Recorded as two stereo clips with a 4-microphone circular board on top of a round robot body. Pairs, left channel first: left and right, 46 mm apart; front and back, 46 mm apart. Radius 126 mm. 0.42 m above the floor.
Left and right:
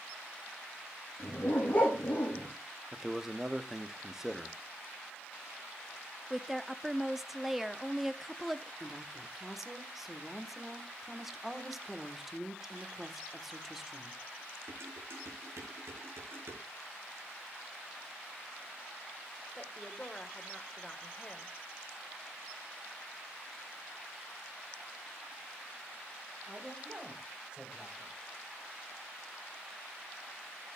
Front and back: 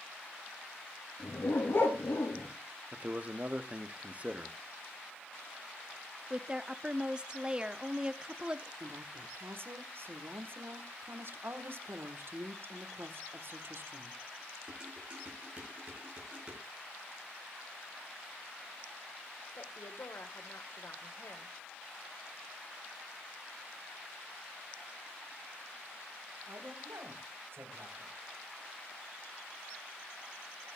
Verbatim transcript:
But there was another thing to consider. With their uppermost layer only a couple of... And at their castle, Sir Lancelot promised all his fellows to meet in the quest of Sir Tristram. But Theodora had not forgotten him. I don't know, said Malcolm.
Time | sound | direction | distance
1.2 | a dog barking | 30° left | 9 m
2.9 | a man speaking | 160° right | 1.1 m
6.3 | a woman speaking | 160° right | 0.9 m
8.8 | a woman speaking | 170° right | 1.7 m
14.7 | dishes clattering | 115° right | 5.5 m
19.6 | a woman speaking | 20° left | 1.9 m
26.5 | a man speaking | 155° right | 4.5 m